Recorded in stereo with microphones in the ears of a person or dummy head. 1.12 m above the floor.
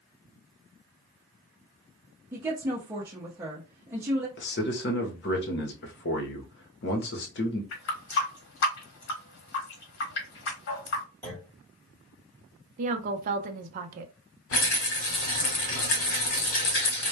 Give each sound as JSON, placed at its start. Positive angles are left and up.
{"t": 2.3, "sound": "a woman speaking", "side_deg": -15, "distance_m": 0.7}
{"t": 4.4, "sound": "a man speaking", "side_deg": 50, "distance_m": 0.9}
{"t": 7.7, "sound": "a running tap", "side_deg": 60, "distance_m": 1.2}
{"t": 11.2, "sound": "a clunk", "side_deg": 5, "distance_m": 1.2}
{"t": 12.8, "sound": "a woman speaking", "side_deg": -40, "distance_m": 0.5}
{"t": 14.5, "sound": "a rattle", "side_deg": 55, "distance_m": 1.2}